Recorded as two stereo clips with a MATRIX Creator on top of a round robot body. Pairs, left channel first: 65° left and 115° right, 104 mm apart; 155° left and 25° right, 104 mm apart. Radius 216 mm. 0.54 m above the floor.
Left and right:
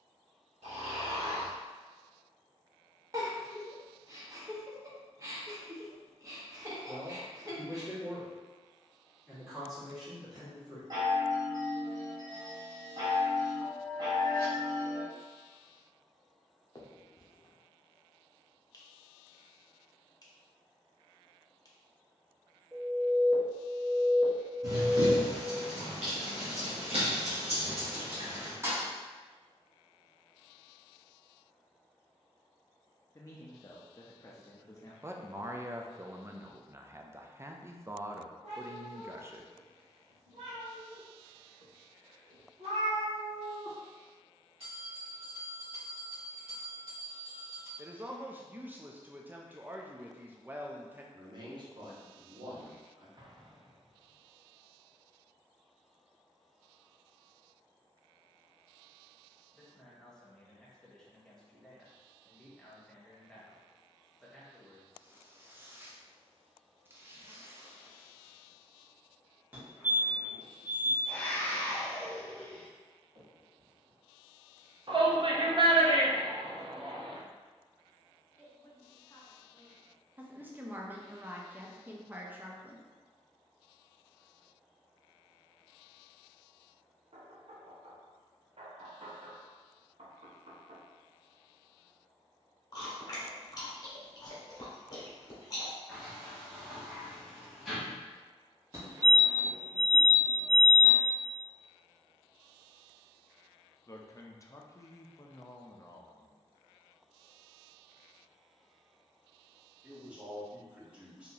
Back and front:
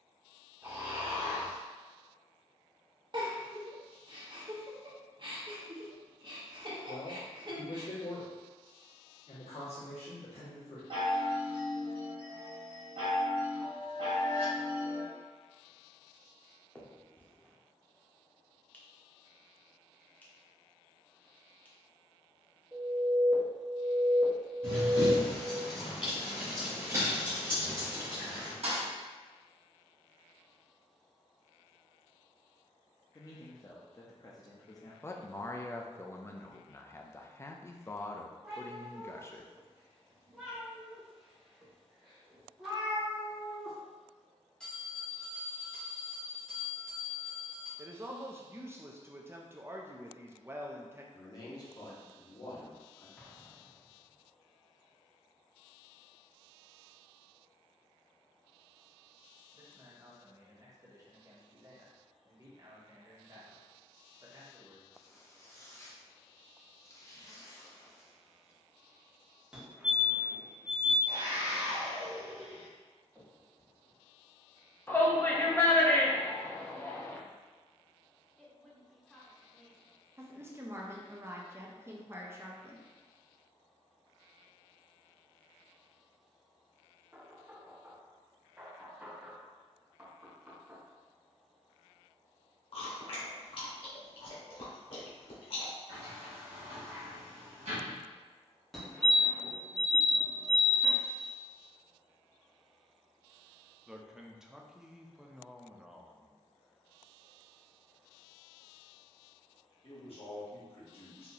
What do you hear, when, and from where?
0.6 s snoring: 95° right, 1.6 m
3.1 s a giggle: 60° right, 1.2 m
6.9 s a man speaking: 160° left, 1.9 m
10.9 s a chime: 60° right, 1.2 m
16.8 s a finger snap: 90° left, 1.0 m
22.7 s an alarm: 65° right, 1.7 m
24.6 s running footsteps: 165° right, 0.8 m; by 28.5 s 75° right, 2.0 m
28.6 s a thud: 45° right, 1.0 m
33.1 s a man speaking: 115° left, 0.8 m
35.0 s a man speaking: 155° right, 0.6 m
38.4 s a cat meowing: 110° right, 1.3 m
44.6 s a bell: 120° right, 1.8 m
47.8 s a man speaking: 60° right, 0.6 m
51.1 s a man speaking: 150° right, 1.4 m
53.2 s an explosion: 135° right, 1.0 m
59.5 s a man speaking: 10° right, 1.4 m
64.9 s a zipper: 165° right, 1.0 m
69.5 s a fire alarm: 90° right, 1.7 m
71.1 s a scream: straight ahead, 1.5 m
73.2 s a finger snap: 100° right, 2.0 m
74.9 s a shout: 135° right, 1.0 m
78.4 s a woman speaking: 75° left, 1.2 m
80.2 s a woman speaking: 60° right, 0.9 m
87.1 s knocking: 95° right, 0.8 m
92.7 s chewing: 125° left, 1.2 m
95.9 s a sliding door: 20° right, 0.7 m
98.7 s a fire alarm: 115° right, 1.7 m
103.9 s a man speaking: 60° left, 0.7 m
109.8 s a man speaking: 170° left, 1.9 m